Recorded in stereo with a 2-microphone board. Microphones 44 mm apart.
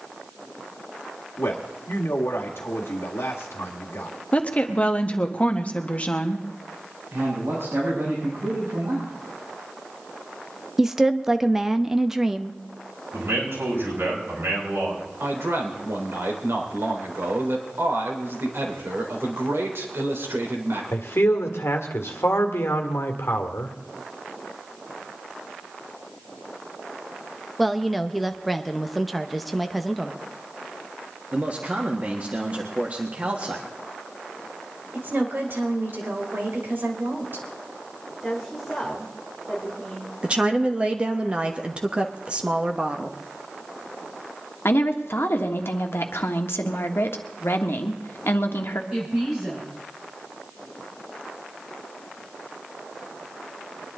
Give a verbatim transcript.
Well, you know what I told you the last time you got. Let's get well into a corner, said Berjean. And what's everybody concluded from that? He stood like a man in a dream. The man told you that a man lied. I dreamt one night, not long ago, that I was the editor of a great illustrated magazine. I feel the task is far beyond my power. Well, you know, he left Brandon with some charges to my cousin Dora. The most common vein stones are quartz and calcite. It's no good telling me to go away because I won't. Does he so? Said the queen. The Chinaman laid down the knife and took up the smaller bottle. I never thought of anything of that kind, said Margaret, reddening and looking her. Ibiza.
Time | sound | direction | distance
1.4 | a man speaking | 65° left (ahead or behind) | 1.8 m
4.3 | a woman speaking | 35° left (ahead or behind) | 1.4 m
7.1 | a man speaking | 70° right (ahead or behind) | 7 m
10.8 | a woman speaking | 10° right (ahead or behind) | 0.8 m
13.1 | a man speaking | 80° right | 6.5 m
15.2 | a man speaking | 70° right (ahead or behind) | 3.5 m
20.9 | a man speaking | 80° left | 1.8 m
27.6 | a woman speaking | centre (ahead or behind) | 0.8 m
31.3 | a man speaking | 35° right (ahead or behind) | 1.6 m
34.9 | a woman speaking | 55° right (ahead or behind) | 3.5 m
38.2 | a woman speaking | 5° right (ahead or behind) | 2.5 m
40.2 | a woman speaking | 25° right (ahead or behind) | 1.1 m
44.6 | a woman speaking | 70° left (ahead or behind) | 1.4 m
48.9 | a woman speaking | 15° right (ahead or behind) | 4.5 m